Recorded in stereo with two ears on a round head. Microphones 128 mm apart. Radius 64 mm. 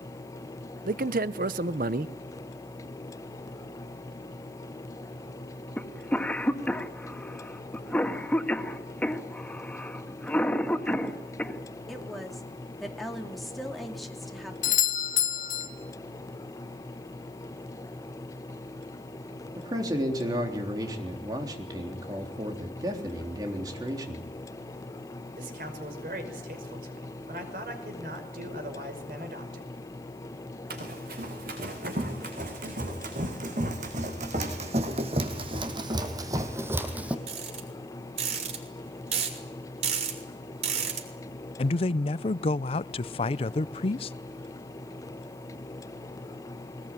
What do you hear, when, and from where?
0.8 s a man speaking: 70° right (ahead or behind), 0.8 m
5.8 s a cough: 10° left (ahead or behind), 2 m
11.9 s a woman speaking: centre (ahead or behind), 3 m
14.6 s a doorbell: 65° left (ahead or behind), 1.8 m
19.6 s a man speaking: 30° right (ahead or behind), 3.5 m
25.4 s a man speaking: 75° right (ahead or behind), 5.5 m
30.7 s running footsteps: 75° right (ahead or behind), 6 m; by 37.2 s 10° right (ahead or behind), 2.5 m
37.3 s a rattle: 50° right (ahead or behind), 4 m
41.6 s a man speaking: 45° left (ahead or behind), 0.5 m